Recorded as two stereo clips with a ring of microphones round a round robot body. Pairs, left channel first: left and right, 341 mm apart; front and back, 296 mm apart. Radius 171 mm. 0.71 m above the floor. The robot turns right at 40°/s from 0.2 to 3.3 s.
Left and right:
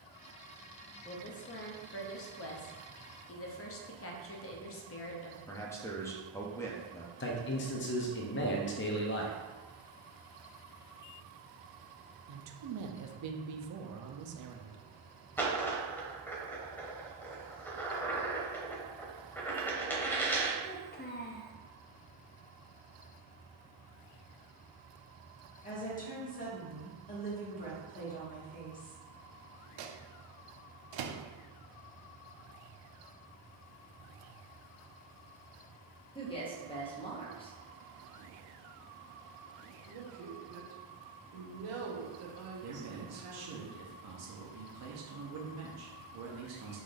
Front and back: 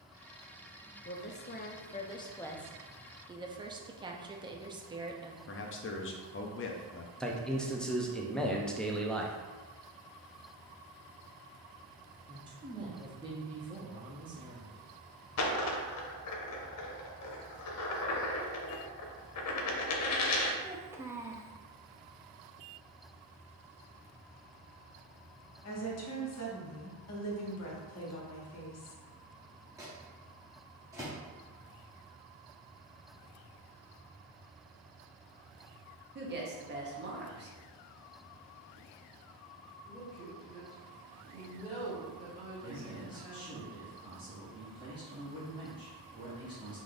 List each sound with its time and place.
1.1 s a woman speaking: 20° left, 0.6 m; by 5.4 s 110° left, 0.6 m
5.5 s a man speaking: 10° left, 0.5 m
7.2 s a man speaking: 85° left, 0.6 m
12.3 s a man speaking: 110° right, 0.6 m
15.4 s a dropped coin: 5° left, 0.6 m
20.6 s a child speaking: 110° left, 0.6 m
25.6 s a woman speaking: 25° left, 1.4 m
29.8 s a microwave: 100° right, 0.7 m
36.1 s a woman speaking: 155° left, 1.1 m
39.9 s a woman speaking: 100° right, 2 m
42.6 s a man speaking: 110° right, 0.9 m